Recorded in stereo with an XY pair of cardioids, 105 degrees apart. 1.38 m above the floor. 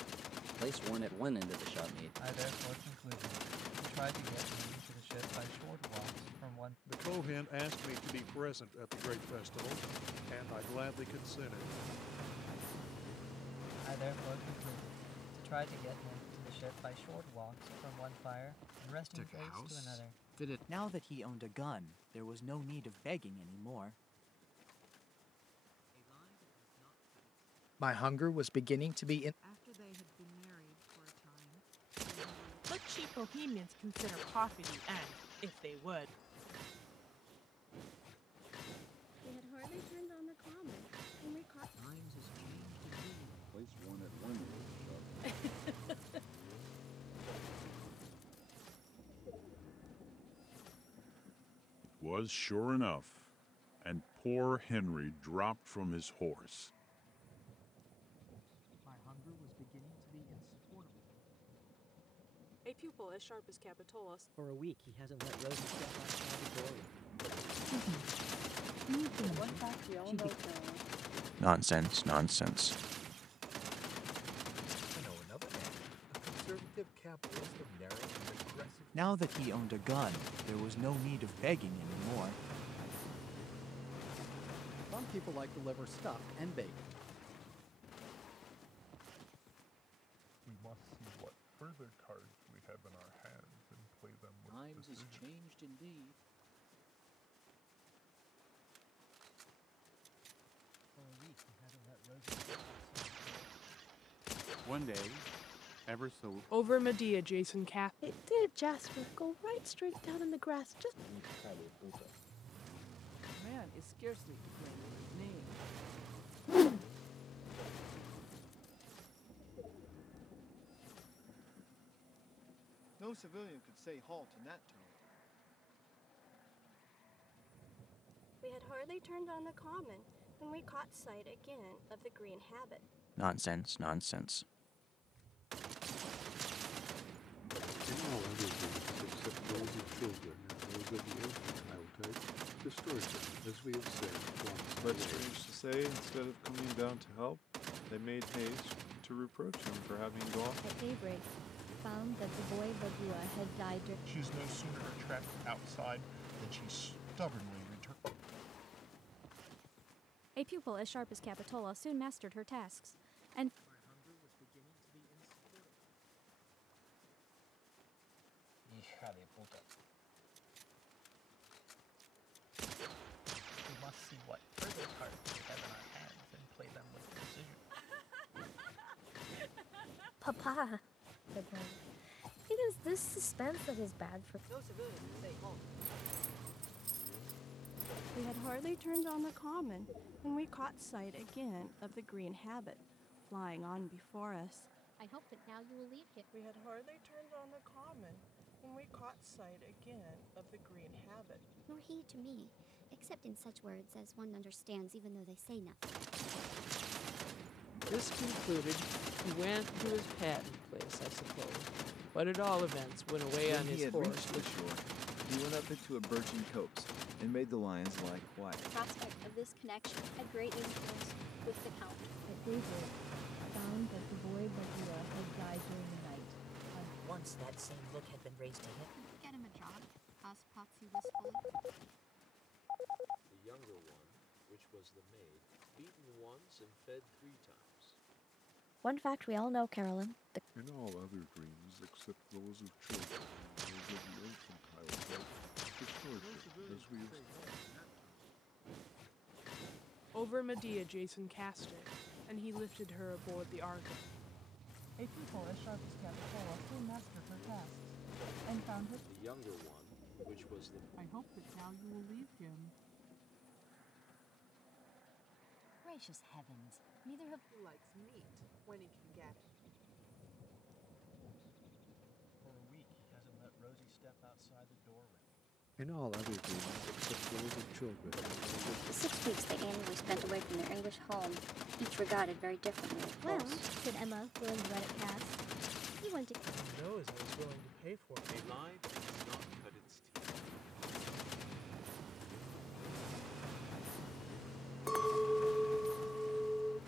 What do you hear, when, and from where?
0.6 s a man speaking: 35° right
2.2 s a man speaking: 60° right
6.9 s a man speaking: 45° left
13.8 s a man speaking: 50° left
19.1 s a man speaking: 10° left
20.7 s a man speaking: 10° left
25.9 s a man speaking: 10° left
27.8 s a man speaking: 45° left
29.4 s a woman speaking: 15° right
32.7 s a woman speaking: 40° right
39.2 s a woman speaking: 10° left
41.8 s a man speaking: 55° left
43.5 s a man speaking: 65° right
45.2 s a giggle: 65° left
51.8 s a man speaking: 5° left
58.8 s a man speaking: 10° left
62.6 s a woman speaking: straight ahead
64.4 s a man speaking: 40° right
67.7 s a woman speaking: 5° right
69.4 s a woman speaking: 65° left
71.4 s a man speaking: 40° right
75.0 s a man speaking: 30° left
78.9 s a man speaking: 60° right
84.9 s a man speaking: 5° right
90.5 s a man speaking: 15° right
94.5 s a man speaking: 20° right
101.0 s a man speaking: straight ahead
104.7 s a man speaking: 15° right
106.5 s a woman speaking: 50° left
108.0 s a woman speaking: 50° left
111.0 s a man speaking: 60° left
113.4 s a woman speaking: 65° right
116.5 s a whoosh: 35° left
123.0 s a man speaking: 10° left
128.4 s a woman speaking: 5° right
133.2 s a man speaking: 35° left
137.9 s a man speaking: 30° left
144.8 s a man speaking: 55° left
150.6 s a woman speaking: 55° right
154.1 s a man speaking: 25° right
158.0 s a door slam: 70° left
160.4 s a woman speaking: 50° right
163.7 s a man speaking: 10° left
168.7 s a man speaking: 55° left
173.7 s a man speaking: 45° right
177.7 s laughter: 70° right
180.2 s a woman speaking: 30° left
184.5 s a man speaking: 50° right
185.8 s keys jangling: 40° right
188.2 s a woman speaking: 10° left
195.0 s a woman speaking: 60° right
196.3 s a woman speaking: 35° right
201.7 s a woman speaking: 45° right
207.9 s a woman speaking: 35° left
213.5 s a man speaking: 55° left
218.6 s a woman speaking: 55° left
222.3 s a woman speaking: 60° right
227.0 s a man speaking: 35° right
229.0 s a woman speaking: 15° right
230.9 s a phone ringing: 60° left
233.3 s a man speaking: 20° left
238.8 s a woman speaking: 5° left
240.6 s a man speaking: 50° left
246.2 s a man speaking: 10° left
250.1 s a woman speaking: 15° left
255.0 s a woman speaking: 55° right
259.1 s a man speaking: 50° left
261.0 s a woman speaking: 50° right
265.8 s a woman speaking: 20° left
267.5 s a woman speaking: 45° right
272.4 s a man speaking: 30° left
275.8 s a man speaking: straight ahead
278.9 s a woman speaking: 30° right
283.2 s a woman speaking: 25° right
286.4 s a woman speaking: 55° right
288.3 s a man speaking: 50° right
294.9 s a clink: straight ahead